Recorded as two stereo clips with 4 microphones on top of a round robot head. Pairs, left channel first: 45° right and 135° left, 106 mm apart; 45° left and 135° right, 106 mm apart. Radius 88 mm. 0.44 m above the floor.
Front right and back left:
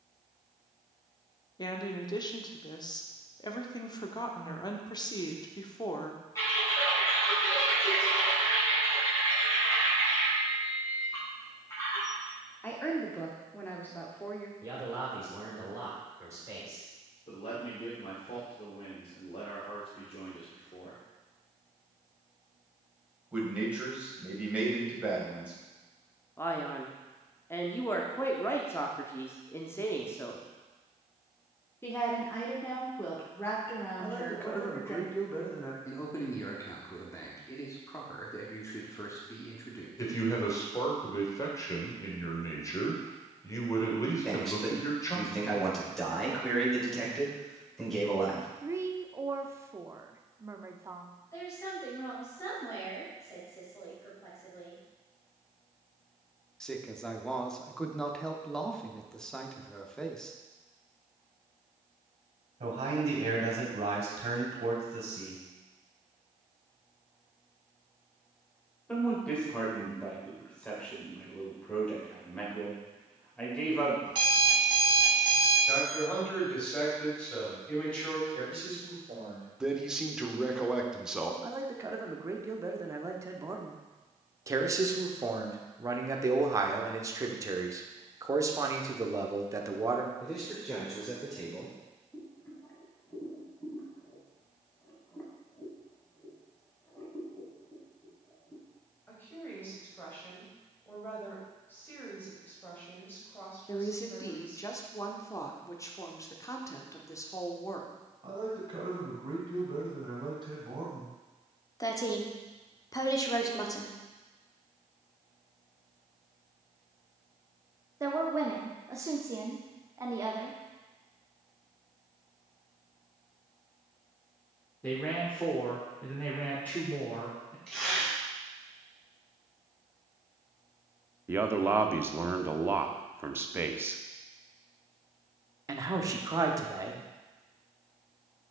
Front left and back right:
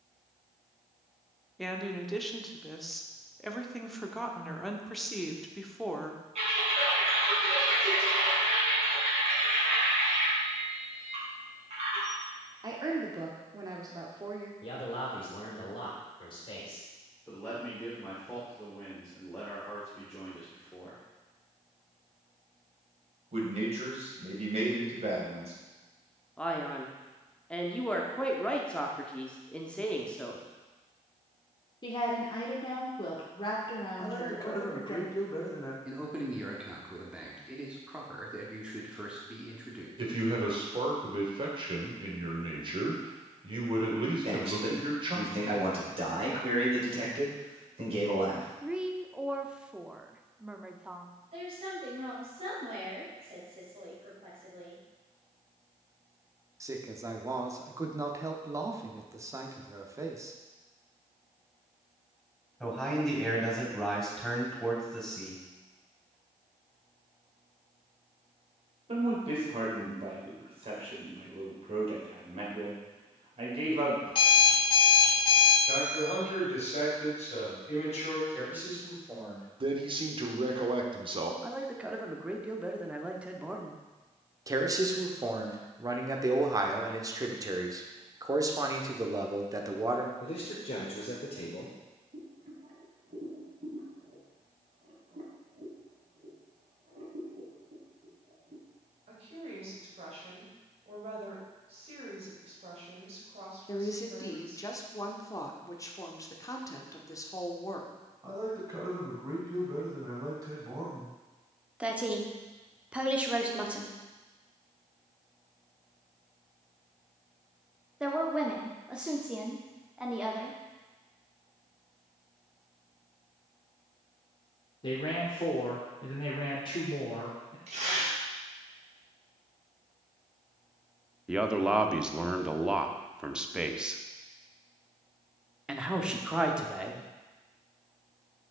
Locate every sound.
1.6 s a woman speaking: 45° right, 0.9 m
6.3 s typing on a keyboard: 110° right, 3.5 m
12.6 s a woman speaking: 110° right, 1.0 m
14.6 s a man speaking: 75° left, 2 m
17.3 s a man speaking: 40° right, 1.7 m
23.3 s a man speaking: 150° right, 2 m
26.4 s a man speaking: 20° right, 0.9 m
31.8 s a woman speaking: 15° left, 1.0 m
34.0 s a man speaking: 15° left, 1.5 m
35.9 s a man speaking: 65° right, 1.2 m
40.0 s a man speaking: 100° right, 1.8 m
44.2 s a man speaking: 135° right, 2.5 m
48.6 s a woman speaking: 155° left, 0.7 m
51.3 s a woman speaking: 105° right, 3 m
56.6 s a man speaking: 125° right, 1.0 m
62.6 s a man speaking: 135° left, 3 m
68.9 s a man speaking: 125° right, 2.5 m
74.1 s an alarm clock: 85° left, 1.4 m
75.7 s a man speaking: 35° left, 2.5 m
78.3 s a man speaking: 155° left, 2.5 m
79.6 s a man speaking: 145° right, 1.1 m
81.4 s a man speaking: 160° left, 0.9 m
84.5 s a man speaking: straight behind, 1.1 m
90.2 s a man speaking: 45° left, 1.4 m
92.1 s boiling: 115° right, 1.6 m
99.1 s a woman speaking: 115° right, 3 m
103.7 s a woman speaking: straight ahead, 1.0 m
108.2 s a man speaking: 170° left, 2.5 m
111.8 s a woman speaking: 65° right, 1.0 m
118.0 s a woman speaking: 150° left, 0.9 m
124.8 s a man speaking: 25° left, 1.2 m
127.7 s tearing paper: 130° right, 3 m
131.3 s a man speaking: 155° left, 0.7 m
135.7 s a man speaking: 150° left, 1.0 m